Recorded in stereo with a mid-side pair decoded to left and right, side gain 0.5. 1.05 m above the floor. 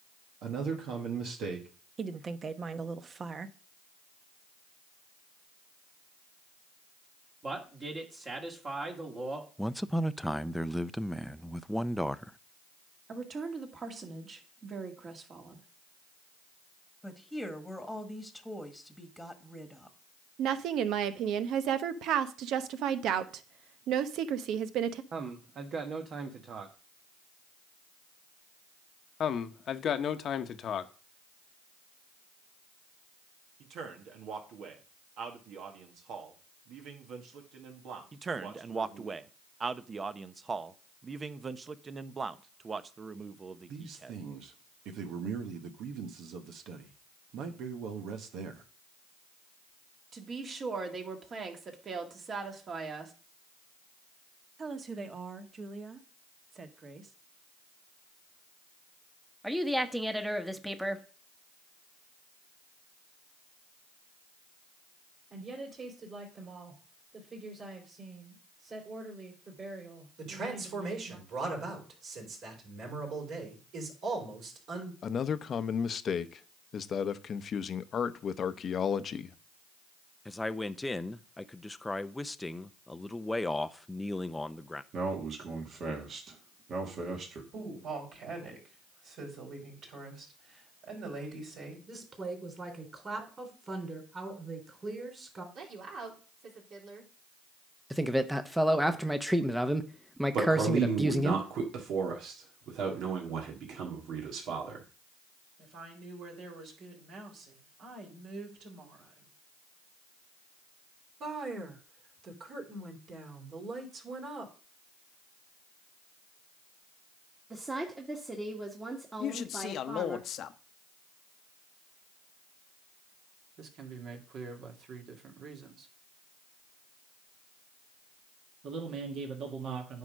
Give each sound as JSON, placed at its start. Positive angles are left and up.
{"t": 0.4, "sound": "a man speaking", "azimuth_deg": -70, "distance_m": 1.5}
{"t": 2.0, "sound": "a woman speaking", "azimuth_deg": -35, "distance_m": 0.9}
{"t": 7.4, "sound": "a man speaking", "azimuth_deg": -35, "distance_m": 1.9}
{"t": 9.6, "sound": "a man speaking", "azimuth_deg": 0, "distance_m": 0.5}
{"t": 13.1, "sound": "a woman speaking", "azimuth_deg": -40, "distance_m": 2.0}
{"t": 17.0, "sound": "a woman speaking", "azimuth_deg": 5, "distance_m": 1.6}
{"t": 20.4, "sound": "a woman speaking", "azimuth_deg": -70, "distance_m": 0.8}
{"t": 25.1, "sound": "a man speaking", "azimuth_deg": -50, "distance_m": 1.1}
{"t": 29.2, "sound": "a man speaking", "azimuth_deg": 55, "distance_m": 1.0}
{"t": 33.6, "sound": "a man speaking", "azimuth_deg": -70, "distance_m": 1.8}
{"t": 38.1, "sound": "a man speaking", "azimuth_deg": -30, "distance_m": 0.7}
{"t": 43.7, "sound": "a man speaking", "azimuth_deg": -70, "distance_m": 1.1}
{"t": 50.1, "sound": "a woman speaking", "azimuth_deg": -40, "distance_m": 2.0}
{"t": 54.6, "sound": "a woman speaking", "azimuth_deg": -35, "distance_m": 1.5}
{"t": 59.4, "sound": "a woman speaking", "azimuth_deg": -5, "distance_m": 1.2}
{"t": 65.3, "sound": "a woman speaking", "azimuth_deg": -40, "distance_m": 3.5}
{"t": 70.2, "sound": "a man speaking", "azimuth_deg": -60, "distance_m": 4.5}
{"t": 75.0, "sound": "a man speaking", "azimuth_deg": 45, "distance_m": 0.8}
{"t": 80.2, "sound": "a man speaking", "azimuth_deg": 10, "distance_m": 0.5}
{"t": 84.9, "sound": "a man speaking", "azimuth_deg": -50, "distance_m": 1.8}
{"t": 87.5, "sound": "a woman speaking", "azimuth_deg": -65, "distance_m": 4.5}
{"t": 91.9, "sound": "a woman speaking", "azimuth_deg": -30, "distance_m": 3.5}
{"t": 95.5, "sound": "a woman speaking", "azimuth_deg": -65, "distance_m": 3.5}
{"t": 97.9, "sound": "a man speaking", "azimuth_deg": -5, "distance_m": 0.7}
{"t": 100.3, "sound": "a man speaking", "azimuth_deg": -65, "distance_m": 1.9}
{"t": 105.6, "sound": "a woman speaking", "azimuth_deg": -65, "distance_m": 3.5}
{"t": 111.2, "sound": "a woman speaking", "azimuth_deg": -50, "distance_m": 2.5}
{"t": 117.5, "sound": "a woman speaking", "azimuth_deg": -20, "distance_m": 1.7}
{"t": 119.2, "sound": "a man speaking", "azimuth_deg": 60, "distance_m": 0.9}
{"t": 123.6, "sound": "a man speaking", "azimuth_deg": -55, "distance_m": 2.0}
{"t": 128.6, "sound": "a man speaking", "azimuth_deg": -55, "distance_m": 2.0}